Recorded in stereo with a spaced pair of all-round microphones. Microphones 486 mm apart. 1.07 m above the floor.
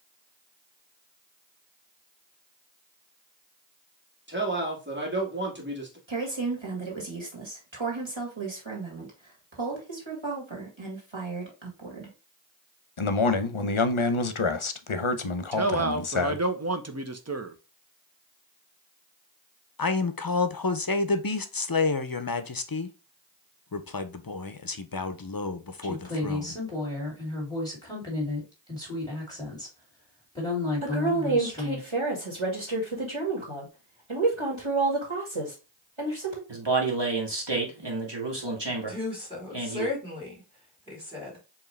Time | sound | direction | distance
4.3 | a man speaking | 20° right (ahead or behind) | 1.7 m
6.1 | a woman speaking | 65° right (ahead or behind) | 2 m
13.0 | a man speaking | 75° left (ahead or behind) | 0.7 m
15.5 | a man speaking | 30° right (ahead or behind) | 0.7 m
19.8 | a man speaking | 45° left (ahead or behind) | 0.6 m
25.8 | a woman speaking | 10° left (ahead or behind) | 3 m
30.8 | a woman speaking | 75° right (ahead or behind) | 2 m
36.5 | a man speaking | 60° right (ahead or behind) | 1.6 m
38.9 | a woman speaking | 10° left (ahead or behind) | 2.5 m